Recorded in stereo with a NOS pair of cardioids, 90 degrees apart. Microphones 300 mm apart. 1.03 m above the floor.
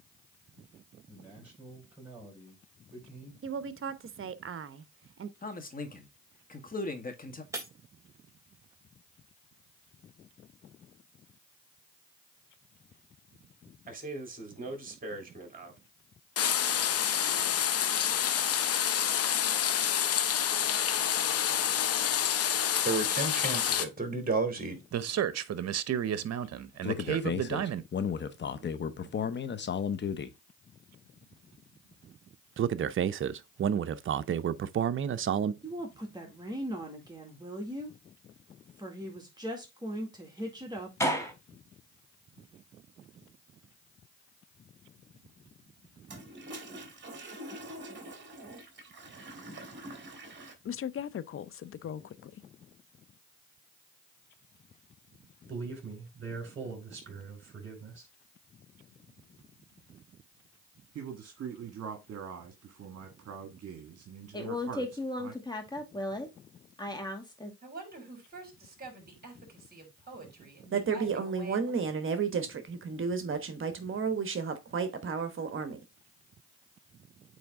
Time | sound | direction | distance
1.1 | a man speaking | 10° right | 4.5 m
3.4 | a woman speaking | 45° right | 0.9 m
5.4 | a man speaking | 30° left | 1.7 m
7.5 | breaking glass | 10° right | 3 m
13.9 | a man speaking | 30° right | 3 m
16.4 | frying | 55° left | 0.8 m
22.9 | a man speaking | 30° right | 2.5 m
24.9 | a man speaking | 60° right | 0.9 m
26.8 | a man speaking | 35° left | 0.8 m
32.6 | a man speaking | 45° right | 0.6 m
35.6 | a woman speaking | 15° right | 1.9 m
41.0 | a gunshot | 10° left | 3 m
46.1 | a toilet flushing | 35° right | 2.0 m
50.6 | a woman speaking | 45° left | 0.6 m
55.5 | a man speaking | 40° right | 4.5 m
61.0 | a man speaking | 55° right | 1.7 m
64.3 | a woman speaking | 15° left | 2 m
67.6 | a woman speaking | 30° right | 4.5 m
70.7 | a woman speaking | 45° right | 1.1 m